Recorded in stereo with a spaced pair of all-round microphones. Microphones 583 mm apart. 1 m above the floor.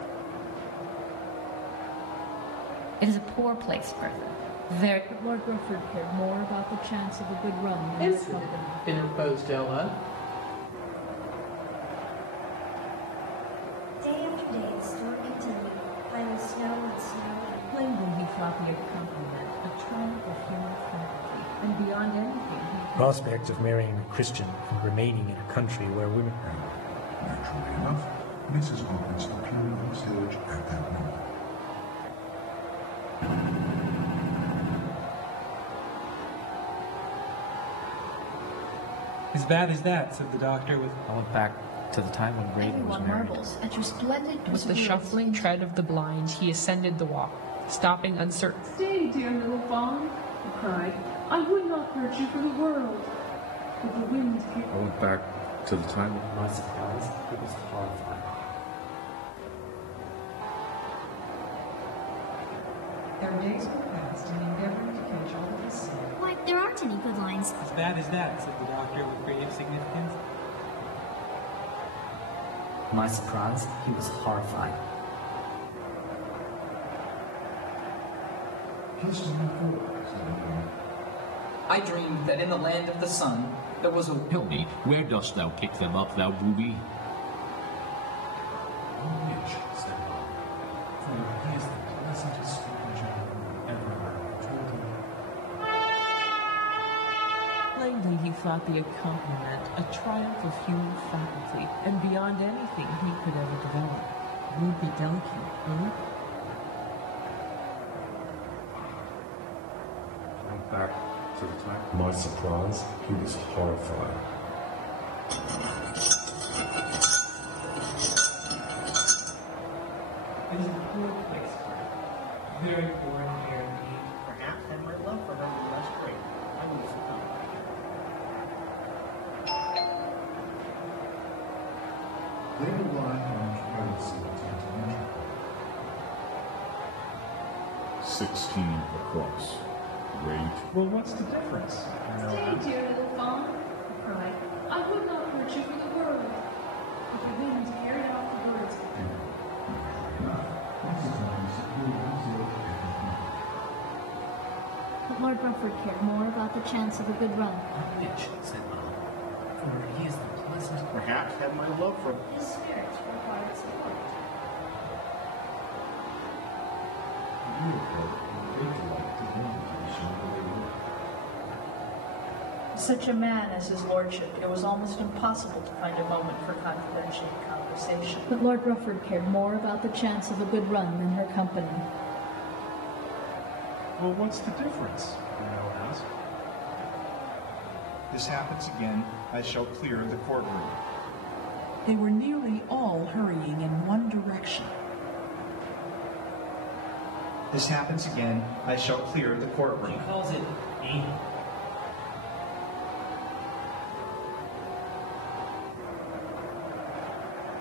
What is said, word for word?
It is a poor place, Bertha. Very. But Lord Rufford cared more about the chance of a good run than his company. Interposed Ella. Day after day, the storm continued, piling snow and snow. Plainly, he thought the accompaniment a triumph of human frailty, and beyond anything, he prospect of marrying a Christian and remaining in a country where women. And, naturally enough, Missus Hawkins appeared on the stage at that moment. As bad as that, said the doctor with... I went back to the time when Graydon was married. Marbles at your splendid... With the shuffling tread of the blind, he ascended the walk, stopping uncertain. Stay, dear little fawn, he cried. I would not hurt you for the world. But the wind came... I went back to the time when my surprise, it was horrifying. Their days were passed in endeavoring to catch all of this. Why, there aren't any good lines. As bad as that, said the doctor with grave significance. My surprise, he was horrified. I dreamed that in the land of the sun, there was a... Help me, where dost thou kick them up, thou booby? Oh, which, said Bob, for he is the pleasantest speaking gentleman ever I told him. Plainly, he thought the accompaniment a triumph of human faculty, and beyond anything he could ever develop. Ruby Duncan, hmm? I went back to the time. My surprise, he was horrified. It is a poor place for her. Very poor and bare indeed. Perhaps had my love for her been less great, I would have succumbed. They relied on carelessly to enter. Sixteen across. Great. Well, what's the difference? Stay, dear little fawn, he cried. I would not hurt you for the world. But the wind carried off the birds. But Lord Rufford cared more about the chance of a good run. A bitch, said Mom, for he is the pleasant. Perhaps had my love for his spirits required support. Such a man as his lordship, it was almost impossible to find a moment for confidential conversation. But Lord Rufford cared more about the chance of a good run than her company. Well, what's the difference? Bruno asked. This happens again, I shall clear the courtroom. They were nearly all hurrying in one direction. This happens again, I shall clear the courtroom. He calls it anal.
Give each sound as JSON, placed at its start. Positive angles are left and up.
{"t": 3.0, "sound": "a woman speaking", "side_deg": -45, "distance_m": 0.9}
{"t": 5.1, "sound": "a woman speaking", "side_deg": -15, "distance_m": 0.8}
{"t": 8.0, "sound": "a woman speaking", "side_deg": 5, "distance_m": 4.5}
{"t": 14.0, "sound": "a woman speaking", "side_deg": -80, "distance_m": 5.0}
{"t": 17.7, "sound": "a woman speaking", "side_deg": -45, "distance_m": 1.3}
{"t": 23.0, "sound": "a man speaking", "side_deg": 75, "distance_m": 0.8}
{"t": 26.4, "sound": "a man speaking", "side_deg": 50, "distance_m": 2.5}
{"t": 33.2, "sound": "a gunshot", "side_deg": -35, "distance_m": 9.0}
{"t": 39.3, "sound": "a man speaking", "side_deg": -50, "distance_m": 0.9}
{"t": 41.1, "sound": "a man speaking", "side_deg": 45, "distance_m": 0.6}
{"t": 42.6, "sound": "a woman speaking", "side_deg": -55, "distance_m": 1.5}
{"t": 44.5, "sound": "a woman speaking", "side_deg": -60, "distance_m": 0.7}
{"t": 48.6, "sound": "a woman speaking", "side_deg": -5, "distance_m": 2.0}
{"t": 54.7, "sound": "a man speaking", "side_deg": -20, "distance_m": 1.0}
{"t": 56.3, "sound": "a man speaking", "side_deg": -5, "distance_m": 3.0}
{"t": 63.2, "sound": "a woman speaking", "side_deg": -55, "distance_m": 5.0}
{"t": 66.2, "sound": "a woman speaking", "side_deg": 30, "distance_m": 0.9}
{"t": 67.6, "sound": "a man speaking", "side_deg": 45, "distance_m": 0.9}
{"t": 72.9, "sound": "a man speaking", "side_deg": -65, "distance_m": 2.0}
{"t": 79.0, "sound": "a man speaking", "side_deg": -55, "distance_m": 4.0}
{"t": 81.7, "sound": "a man speaking", "side_deg": 40, "distance_m": 2.0}
{"t": 84.3, "sound": "a man speaking", "side_deg": -35, "distance_m": 0.6}
{"t": 89.0, "sound": "a man speaking", "side_deg": -85, "distance_m": 8.0}
{"t": 95.6, "sound": "a trumpet", "side_deg": -75, "distance_m": 9.0}
{"t": 97.8, "sound": "a woman speaking", "side_deg": 45, "distance_m": 0.5}
{"t": 104.5, "sound": "a woman speaking", "side_deg": -20, "distance_m": 0.7}
{"t": 110.4, "sound": "a man speaking", "side_deg": -30, "distance_m": 1.8}
{"t": 111.9, "sound": "a man speaking", "side_deg": -15, "distance_m": 3.5}
{"t": 115.3, "sound": "cutlery clinking", "side_deg": -25, "distance_m": 0.7}
{"t": 120.5, "sound": "a woman speaking", "side_deg": 35, "distance_m": 5.0}
{"t": 124.3, "sound": "a man speaking", "side_deg": 70, "distance_m": 1.8}
{"t": 129.5, "sound": "a doorbell", "side_deg": 15, "distance_m": 2.5}
{"t": 132.6, "sound": "a man speaking", "side_deg": 15, "distance_m": 8.0}
{"t": 138.0, "sound": "a man speaking", "side_deg": 5, "distance_m": 0.9}
{"t": 140.7, "sound": "a man speaking", "side_deg": 60, "distance_m": 1.1}
{"t": 142.2, "sound": "a woman speaking", "side_deg": -55, "distance_m": 4.0}
{"t": 148.9, "sound": "a man speaking", "side_deg": -20, "distance_m": 6.5}
{"t": 155.1, "sound": "a woman speaking", "side_deg": -30, "distance_m": 1.1}
{"t": 157.7, "sound": "a man speaking", "side_deg": 65, "distance_m": 2.0}
{"t": 160.9, "sound": "a man speaking", "side_deg": -35, "distance_m": 1.4}
{"t": 162.3, "sound": "a woman speaking", "side_deg": -45, "distance_m": 5.5}
{"t": 167.4, "sound": "a man speaking", "side_deg": 45, "distance_m": 3.5}
{"t": 172.7, "sound": "a woman speaking", "side_deg": -55, "distance_m": 1.8}
{"t": 178.3, "sound": "a woman speaking", "side_deg": -15, "distance_m": 1.5}
{"t": 184.0, "sound": "a man speaking", "side_deg": -40, "distance_m": 1.4}
{"t": 188.1, "sound": "a man speaking", "side_deg": 50, "distance_m": 0.9}
{"t": 191.9, "sound": "a woman speaking", "side_deg": -40, "distance_m": 0.9}
{"t": 197.5, "sound": "a man speaking", "side_deg": -70, "distance_m": 3.5}
{"t": 199.8, "sound": "a man speaking", "side_deg": -45, "distance_m": 7.0}